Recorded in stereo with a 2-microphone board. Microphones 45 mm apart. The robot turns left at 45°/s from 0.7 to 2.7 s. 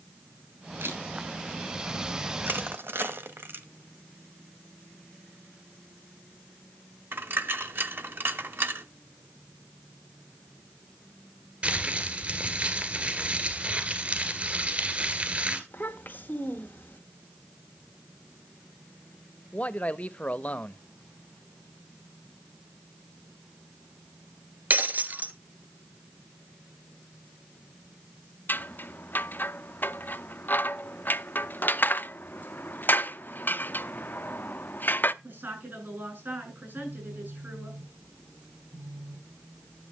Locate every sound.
0.8 s a camera shutter: 50° right (ahead or behind), 3 m; by 1.0 s 60° right (ahead or behind), 3 m
2.5 s crushing: 50° right (ahead or behind), 1.1 m; by 3.6 s 55° right (ahead or behind), 1.1 m
7.1 s a dropped coin: 50° right (ahead or behind), 0.9 m
11.6 s crumpling: 30° right (ahead or behind), 1.8 m
15.7 s a child speaking: 40° left (ahead or behind), 1.3 m
19.5 s a man speaking: 30° left (ahead or behind), 0.6 m
24.7 s breaking glass: 40° right (ahead or behind), 1.1 m
28.5 s scissors: 45° left (ahead or behind), 0.5 m
35.2 s a woman speaking: 50° right (ahead or behind), 7 m
36.8 s a phone buzzing: 65° right (ahead or behind), 3 m